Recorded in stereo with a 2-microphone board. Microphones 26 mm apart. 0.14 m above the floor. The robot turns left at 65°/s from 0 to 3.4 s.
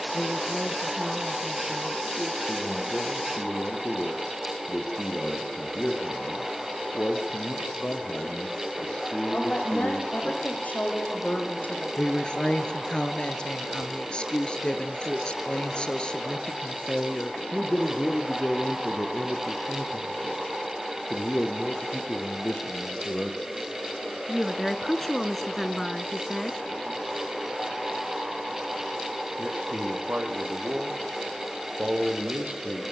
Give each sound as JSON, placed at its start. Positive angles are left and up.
{"t": 0.1, "sound": "a woman speaking", "azimuth_deg": 55, "distance_m": 3.0}
{"t": 2.5, "sound": "a man speaking", "azimuth_deg": 145, "distance_m": 5.0}
{"t": 9.3, "sound": "a woman speaking", "side_deg": 75, "distance_m": 8.0}
{"t": 12.0, "sound": "a woman speaking", "side_deg": 40, "distance_m": 2.5}
{"t": 17.5, "sound": "a man speaking", "side_deg": 50, "distance_m": 3.0}
{"t": 24.3, "sound": "a woman speaking", "side_deg": 10, "distance_m": 1.5}
{"t": 29.4, "sound": "a man speaking", "side_deg": -55, "distance_m": 6.0}